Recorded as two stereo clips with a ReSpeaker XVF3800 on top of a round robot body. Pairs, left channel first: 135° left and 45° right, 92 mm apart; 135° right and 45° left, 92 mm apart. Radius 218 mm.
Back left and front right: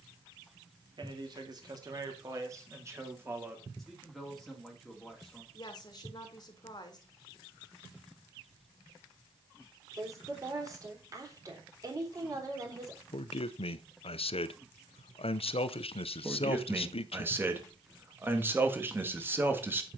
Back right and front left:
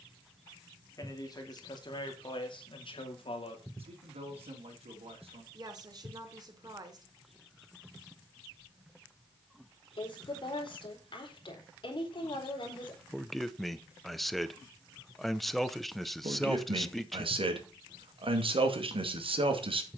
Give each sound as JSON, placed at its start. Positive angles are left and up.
{"t": 1.0, "sound": "a man speaking", "azimuth_deg": -85, "distance_m": 4.0}
{"t": 3.8, "sound": "a man speaking", "azimuth_deg": 45, "distance_m": 3.0}
{"t": 5.5, "sound": "a woman speaking", "azimuth_deg": 90, "distance_m": 3.0}
{"t": 10.0, "sound": "a woman speaking", "azimuth_deg": -100, "distance_m": 4.0}
{"t": 13.1, "sound": "a man speaking", "azimuth_deg": 135, "distance_m": 0.9}
{"t": 16.2, "sound": "a man speaking", "azimuth_deg": 20, "distance_m": 2.5}